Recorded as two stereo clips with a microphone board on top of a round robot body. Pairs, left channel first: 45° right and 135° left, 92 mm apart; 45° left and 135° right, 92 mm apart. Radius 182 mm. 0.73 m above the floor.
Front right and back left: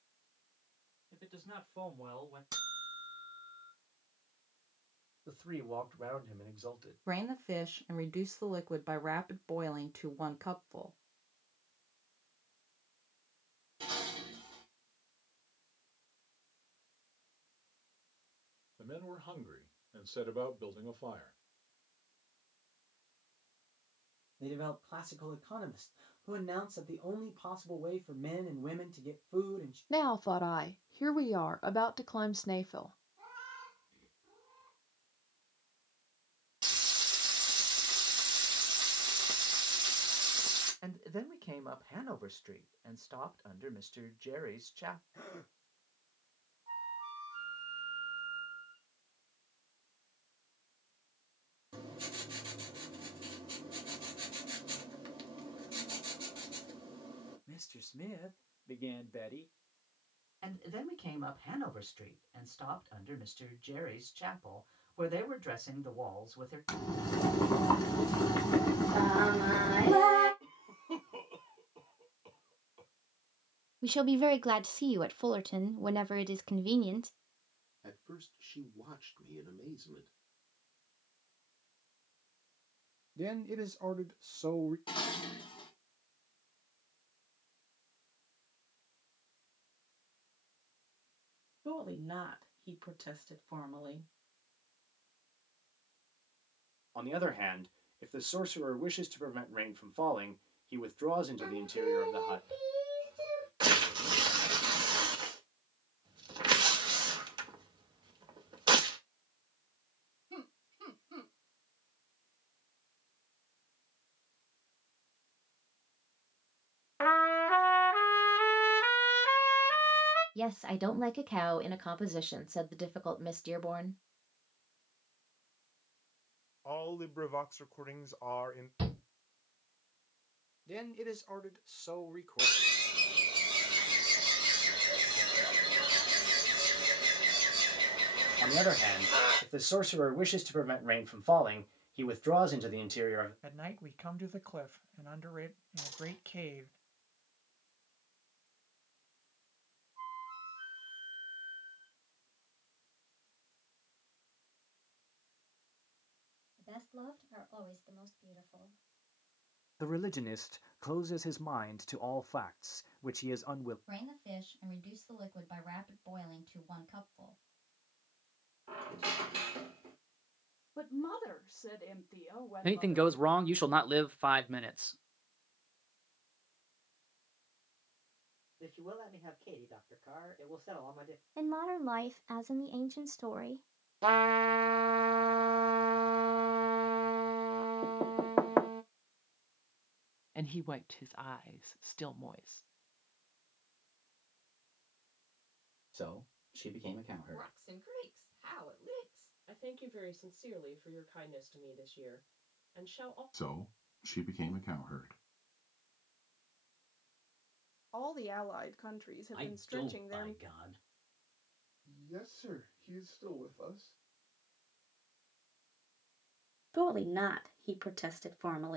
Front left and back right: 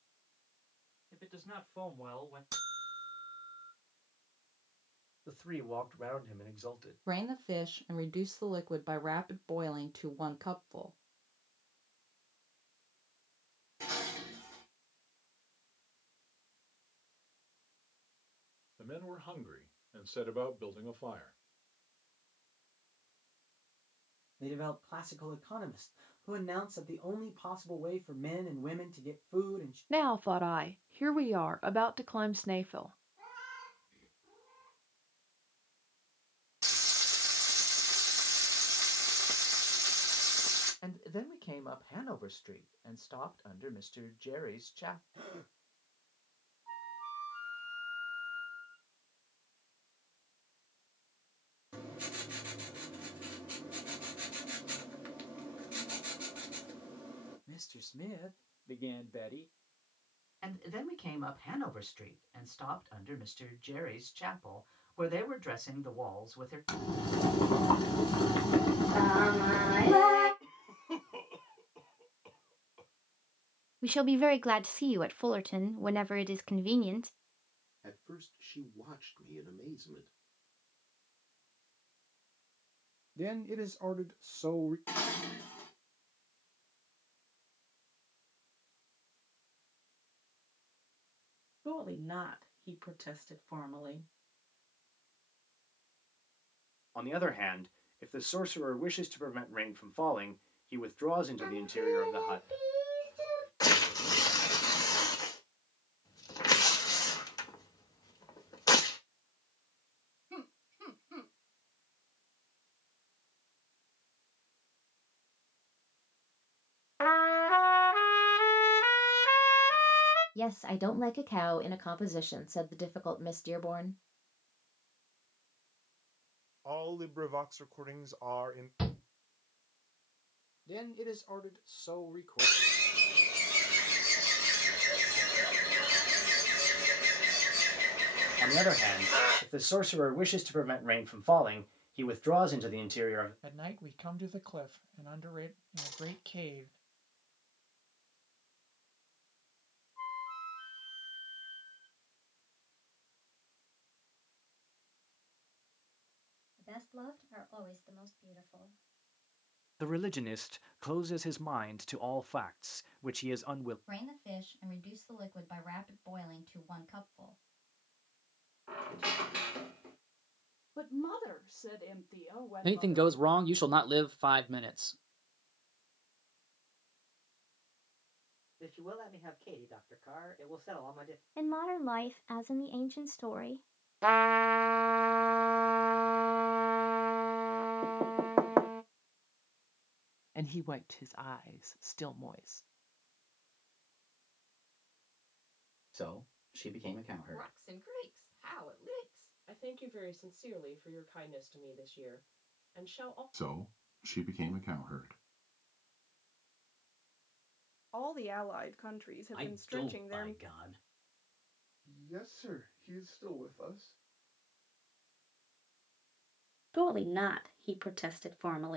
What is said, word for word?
If it does not foam well, when... The three walked round him and exulted. Drain the fish and reduce the liquid by rapid boiling to one cupful. The men were hungry and set about building a fire. They developed classical economists who announced that the only possible way for men and women to get food and... Now, thought I, here we are, about to climb Snaefell. And then we came up Hanover Street and stopped under Mister Jerry's chap. Mister Smith, began Betty. And then we came up Hanover Street and stopped under Mister Jerry's chapel, where they were dressing the walls with their... We shall be very glad to see you at Fullerton, whenever it is convenient. At first she watched me in amazement. Then it is ordered so... Re Surely not, he protested formally. On the other hand, if the sorcerer wishes to prevent rain from falling, he withdraws into the interior of the hut. Yes, I don't like a cow in a composition, said the difficult Miss Dearborn. All LibriVox recordings are in... Then it is ordered so recorded. On the other hand, if the sorcerer wishes to prevent rain from falling, he withdraws into the interior of... At night we come to the cliff, and under it, in a great cave... The best loved are always the most beautiful. The religionist closes his mind to all facts, which he is unwilling. Drain the fish and reduce the liquid by rapid boiling to one cupful. But mother, said Anthea, when anything mother... goes wrong, you shall not live five minutes. If you will let me have Katie, Doctor Carr, it will settle all my differences. In modern life, as in the ancient story... And he wiped his eyes, still moist. So, she became a cowherd. Rocks and creeks, how it licks. I thank you very sincerely for your kindness to me this year, and shall all... So, she became a cowherd. All the Allied countries have I been stretching their... by God. Yes, sir, he is still with us. Surely not, he protested formally.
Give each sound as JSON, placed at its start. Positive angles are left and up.
{"t": 1.1, "sound": "a man speaking", "azimuth_deg": 155, "distance_m": 3.5}
{"t": 2.5, "sound": "a buzzer", "azimuth_deg": 175, "distance_m": 1.5}
{"t": 5.3, "sound": "a man speaking", "azimuth_deg": 125, "distance_m": 1.9}
{"t": 7.1, "sound": "a woman speaking", "azimuth_deg": -170, "distance_m": 0.7}
{"t": 13.8, "sound": "dishes clattering", "azimuth_deg": 160, "distance_m": 3.0}
{"t": 18.8, "sound": "a man speaking", "azimuth_deg": 155, "distance_m": 1.6}
{"t": 24.4, "sound": "a man speaking", "azimuth_deg": 160, "distance_m": 1.8}
{"t": 29.9, "sound": "a woman speaking", "azimuth_deg": -70, "distance_m": 0.7}
{"t": 33.2, "sound": "a cat meowing", "azimuth_deg": 130, "distance_m": 3.0}
{"t": 36.6, "sound": "frying", "azimuth_deg": 165, "distance_m": 3.0}
{"t": 40.8, "sound": "a man speaking", "azimuth_deg": 85, "distance_m": 1.1}
{"t": 45.1, "sound": "a gasp", "azimuth_deg": -105, "distance_m": 0.6}
{"t": 46.7, "sound": "a flute", "azimuth_deg": 145, "distance_m": 1.2}
{"t": 51.7, "sound": "writing", "azimuth_deg": 150, "distance_m": 2.0}
{"t": 57.5, "sound": "a man speaking", "azimuth_deg": 5, "distance_m": 1.2}
{"t": 60.4, "sound": "a man speaking", "azimuth_deg": 135, "distance_m": 3.0}
{"t": 66.7, "sound": "boiling", "azimuth_deg": 10, "distance_m": 1.7}
{"t": 69.0, "sound": "singing", "azimuth_deg": 150, "distance_m": 1.9}
{"t": 70.4, "sound": "a cough", "azimuth_deg": 140, "distance_m": 1.9}
{"t": 73.8, "sound": "a woman speaking", "azimuth_deg": 150, "distance_m": 0.6}
{"t": 77.8, "sound": "a man speaking", "azimuth_deg": 155, "distance_m": 3.0}
{"t": 83.2, "sound": "a man speaking", "azimuth_deg": 170, "distance_m": 0.6}
{"t": 84.9, "sound": "dishes clattering", "azimuth_deg": -25, "distance_m": 1.1}
{"t": 91.7, "sound": "a woman speaking", "azimuth_deg": 155, "distance_m": 3.0}
{"t": 97.0, "sound": "a man speaking", "azimuth_deg": 120, "distance_m": 1.3}
{"t": 101.4, "sound": "singing", "azimuth_deg": 155, "distance_m": 1.5}
{"t": 103.6, "sound": "tearing paper", "azimuth_deg": 95, "distance_m": 0.6}
{"t": 110.3, "sound": "laughter", "azimuth_deg": 160, "distance_m": 2.0}
{"t": 117.0, "sound": "a trumpet", "azimuth_deg": 5, "distance_m": 0.9}
{"t": 120.3, "sound": "a woman speaking", "azimuth_deg": 65, "distance_m": 0.9}
{"t": 126.7, "sound": "a man speaking", "azimuth_deg": -95, "distance_m": 0.8}
{"t": 128.8, "sound": "a shout", "azimuth_deg": 140, "distance_m": 2.0}
{"t": 130.7, "sound": "a man speaking", "azimuth_deg": 40, "distance_m": 1.2}
{"t": 132.4, "sound": "a bird", "azimuth_deg": 160, "distance_m": 3.0}
{"t": 138.4, "sound": "a man speaking", "azimuth_deg": 160, "distance_m": 2.0}
{"t": 143.4, "sound": "a man speaking", "azimuth_deg": -165, "distance_m": 0.9}
{"t": 145.8, "sound": "a dropped coin", "azimuth_deg": 135, "distance_m": 3.0}
{"t": 150.0, "sound": "a flute", "azimuth_deg": 135, "distance_m": 3.0}
{"t": 156.6, "sound": "a woman speaking", "azimuth_deg": 150, "distance_m": 2.5}
{"t": 159.8, "sound": "a man speaking", "azimuth_deg": -45, "distance_m": 0.6}
{"t": 163.9, "sound": "a woman speaking", "azimuth_deg": 150, "distance_m": 3.5}
{"t": 168.7, "sound": "a squeak", "azimuth_deg": 150, "distance_m": 1.6}
{"t": 170.8, "sound": "a woman speaking", "azimuth_deg": 5, "distance_m": 1.5}
{"t": 172.6, "sound": "a man speaking", "azimuth_deg": -155, "distance_m": 0.6}
{"t": 178.6, "sound": "a man speaking", "azimuth_deg": 140, "distance_m": 2.0}
{"t": 181.4, "sound": "a woman speaking", "azimuth_deg": 100, "distance_m": 0.7}
{"t": 184.0, "sound": "a trumpet", "azimuth_deg": 150, "distance_m": 0.6}
{"t": 187.8, "sound": "knocking", "azimuth_deg": -100, "distance_m": 0.6}
{"t": 190.3, "sound": "a woman speaking", "azimuth_deg": 10, "distance_m": 0.6}
{"t": 195.9, "sound": "a man speaking", "azimuth_deg": 145, "distance_m": 2.5}
{"t": 197.3, "sound": "a woman speaking", "azimuth_deg": 150, "distance_m": 3.5}
{"t": 199.5, "sound": "a woman speaking", "azimuth_deg": 140, "distance_m": 3.0}
{"t": 203.3, "sound": "a man speaking", "azimuth_deg": -75, "distance_m": 1.2}
{"t": 207.9, "sound": "a woman speaking", "azimuth_deg": -15, "distance_m": 1.0}
{"t": 209.3, "sound": "a man speaking", "azimuth_deg": 145, "distance_m": 2.0}
{"t": 211.8, "sound": "a man speaking", "azimuth_deg": 155, "distance_m": 1.9}
{"t": 216.7, "sound": "a woman speaking", "azimuth_deg": 155, "distance_m": 1.2}